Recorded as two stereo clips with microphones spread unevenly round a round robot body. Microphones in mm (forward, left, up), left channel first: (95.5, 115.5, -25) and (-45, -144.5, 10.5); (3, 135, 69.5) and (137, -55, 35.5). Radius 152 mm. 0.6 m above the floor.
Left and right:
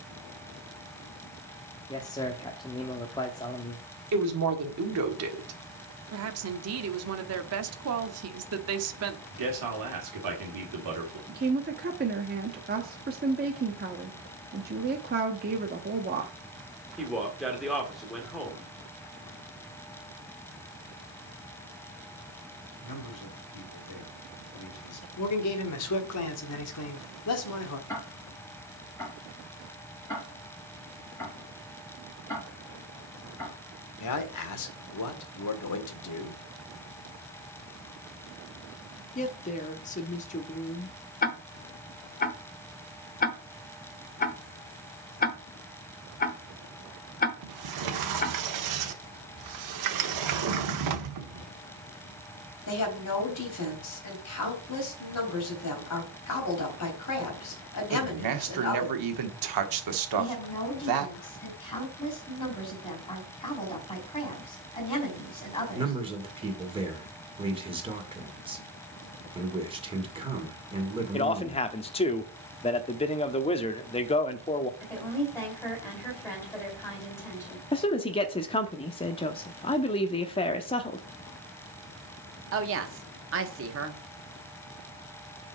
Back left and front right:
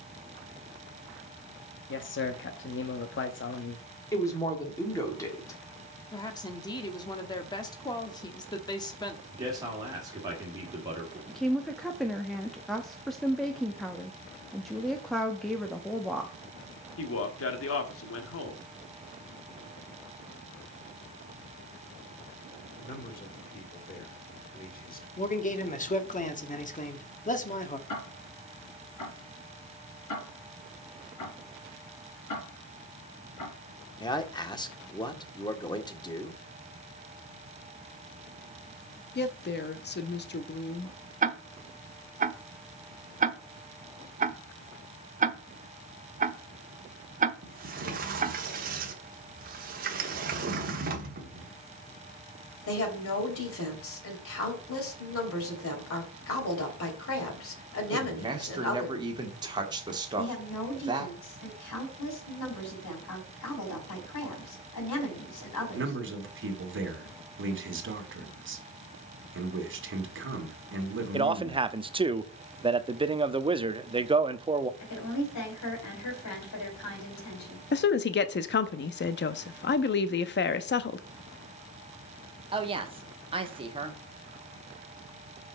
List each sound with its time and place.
1.9 s a man speaking: 125° left, 1.0 m
4.1 s a woman speaking: 155° right, 1.7 m
6.1 s a woman speaking: 160° right, 0.9 m
9.3 s a man speaking: 120° right, 2.0 m
11.3 s a woman speaking: 130° right, 0.9 m
17.0 s a man speaking: 150° left, 1.6 m
22.8 s a man speaking: 70° left, 3 m
25.2 s a man speaking: 70° left, 1.5 m
27.9 s ticking: 145° left, 3.5 m
34.0 s a man speaking: 50° left, 1.5 m
39.1 s a woman speaking: 100° left, 0.9 m
41.2 s ticking: straight ahead, 0.9 m
47.4 s a sliding door: 100° right, 1.2 m
52.7 s a woman speaking: 100° left, 3 m
57.9 s a man speaking: 120° right, 1.3 m
60.2 s a woman speaking: 135° left, 4 m
65.7 s a man speaking: 45° right, 2.5 m
71.1 s a man speaking: straight ahead, 0.9 m
74.8 s a woman speaking: 140° left, 4 m
77.7 s a woman speaking: 110° left, 0.7 m
82.5 s a woman speaking: 95° right, 1.4 m